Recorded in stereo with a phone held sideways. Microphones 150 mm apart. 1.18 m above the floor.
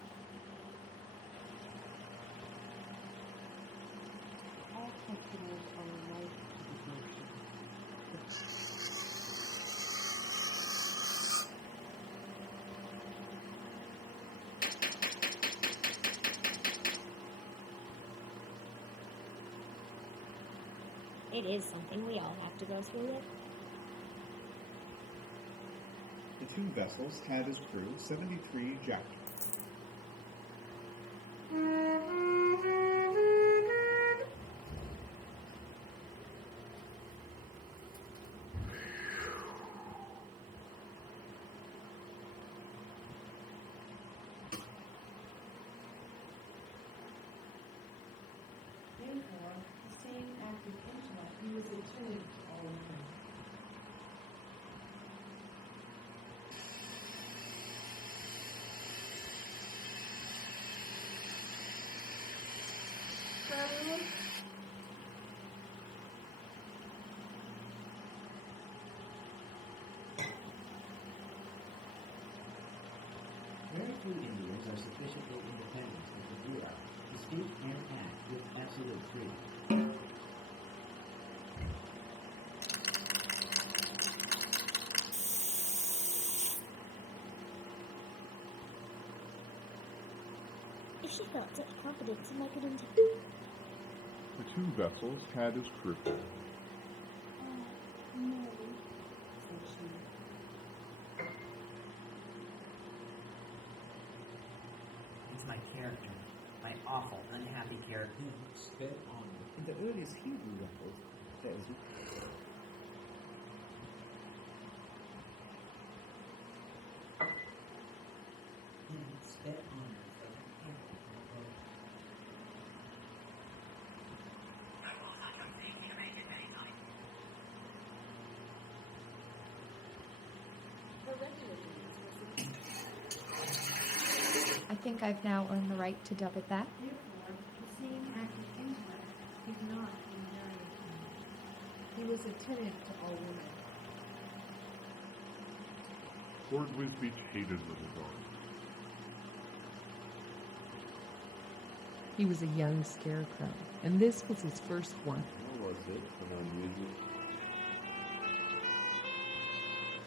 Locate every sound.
4.7 s a woman speaking: 10° left (ahead or behind), 1.0 m
8.3 s cutlery clinking: 25° right (ahead or behind), 0.5 m
14.6 s a gunshot: 70° left (ahead or behind), 1.1 m
21.3 s a woman speaking: 40° right (ahead or behind), 0.7 m
26.4 s a man speaking: 65° right (ahead or behind), 1.3 m
29.3 s a dropped coin: 20° left (ahead or behind), 0.5 m
31.5 s a flute: 80° right, 1.1 m
34.3 s a cupboard door: 60° left (ahead or behind), 3.5 m
38.5 s a whoosh: 5° right (ahead or behind), 4.5 m
44.5 s a snare drum: 70° right (ahead or behind), 2.5 m
49.0 s a woman speaking: 50° left (ahead or behind), 6 m
51.4 s a woman speaking: 25° left (ahead or behind), 6.5 m
56.5 s sawing: 70° left (ahead or behind), 1.3 m
63.4 s a child speaking: 20° left (ahead or behind), 0.9 m
70.2 s a clink: 45° right (ahead or behind), 3.5 m
73.7 s a man speaking: 35° right (ahead or behind), 7.5 m
79.7 s a snare drum: 55° right (ahead or behind), 3 m
81.6 s ticking: 85° left, 3 m
85.1 s a hiss: 50° right (ahead or behind), 1.0 m
91.0 s a woman speaking: 40° left (ahead or behind), 0.7 m
93.0 s a cowbell: 60° right (ahead or behind), 1.4 m
94.4 s a man speaking: 10° left (ahead or behind), 0.6 m
96.0 s a piano: 45° left (ahead or behind), 1.6 m
97.4 s a woman speaking: 45° right (ahead or behind), 2.5 m
101.2 s a piano: 65° right (ahead or behind), 3.5 m
105.3 s a man speaking: 15° right (ahead or behind), 4 m
108.2 s a man speaking: 40° left (ahead or behind), 4 m
109.5 s a man speaking: 55° left (ahead or behind), 1.2 m
111.8 s breathing: 70° right (ahead or behind), 1.3 m
117.2 s a piano: 35° right (ahead or behind), 1.3 m
118.9 s a man speaking: 40° right (ahead or behind), 7 m
124.8 s whispering: 15° right (ahead or behind), 3 m
131.1 s a woman speaking: 30° left (ahead or behind), 2.5 m
132.4 s a toilet flushing: 75° right (ahead or behind), 2.0 m
134.7 s a woman speaking: centre (ahead or behind), 0.8 m
136.8 s a woman speaking: 10° left (ahead or behind), 9.5 m
142.0 s a woman speaking: 60° left (ahead or behind), 1.6 m
146.5 s a man speaking: 10° left (ahead or behind), 0.8 m
152.2 s a woman speaking: 5° right (ahead or behind), 0.5 m
155.3 s a man speaking: 60° left (ahead or behind), 1.4 m
157.0 s a trumpet: 50° right (ahead or behind), 2.5 m